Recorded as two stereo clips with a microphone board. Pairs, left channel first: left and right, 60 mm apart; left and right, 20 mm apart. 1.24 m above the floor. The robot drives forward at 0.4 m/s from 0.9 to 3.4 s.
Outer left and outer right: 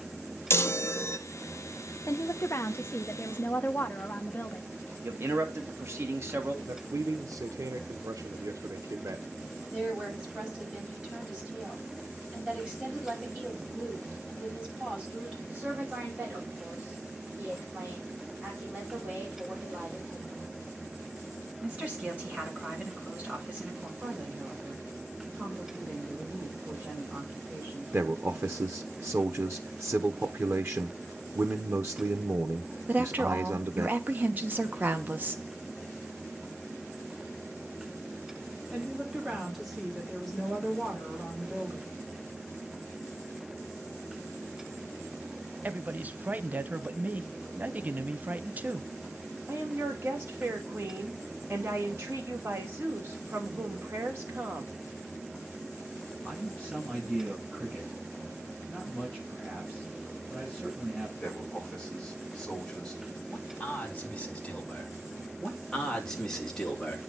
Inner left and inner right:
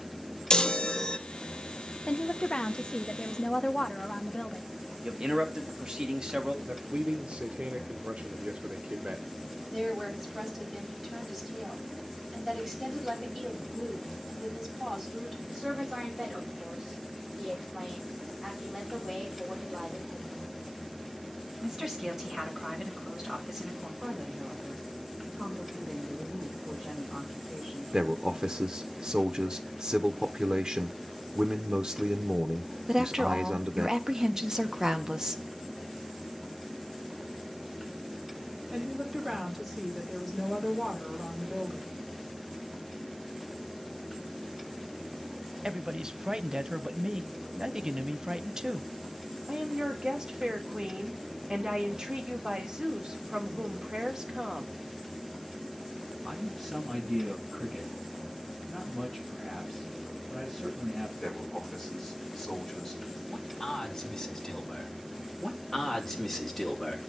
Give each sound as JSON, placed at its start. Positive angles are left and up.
{"t": 0.5, "sound": "a chime", "side_deg": 45, "distance_m": 0.7}
{"t": 2.1, "sound": "a woman speaking", "side_deg": 60, "distance_m": 0.5}
{"t": 5.0, "sound": "a man speaking", "side_deg": -45, "distance_m": 1.4}
{"t": 6.7, "sound": "a man speaking", "side_deg": -70, "distance_m": 0.7}
{"t": 9.7, "sound": "a woman speaking", "side_deg": -15, "distance_m": 6.0}
{"t": 15.5, "sound": "a woman speaking", "side_deg": -30, "distance_m": 3.5}
{"t": 21.6, "sound": "a woman speaking", "side_deg": -25, "distance_m": 6.5}
{"t": 24.0, "sound": "a woman speaking", "side_deg": -25, "distance_m": 4.5}
{"t": 27.9, "sound": "a man speaking", "side_deg": -50, "distance_m": 0.7}
{"t": 32.9, "sound": "a woman speaking", "side_deg": -30, "distance_m": 1.1}
{"t": 38.7, "sound": "a woman speaking", "side_deg": -5, "distance_m": 2.0}
{"t": 45.6, "sound": "a man speaking", "side_deg": -30, "distance_m": 0.7}
{"t": 49.5, "sound": "a woman speaking", "side_deg": -45, "distance_m": 2.0}
{"t": 56.2, "sound": "a man speaking", "side_deg": -25, "distance_m": 6.5}
{"t": 61.2, "sound": "a man speaking", "side_deg": 10, "distance_m": 4.0}
{"t": 63.3, "sound": "a man speaking", "side_deg": 20, "distance_m": 3.5}
{"t": 65.4, "sound": "a man speaking", "side_deg": 10, "distance_m": 2.5}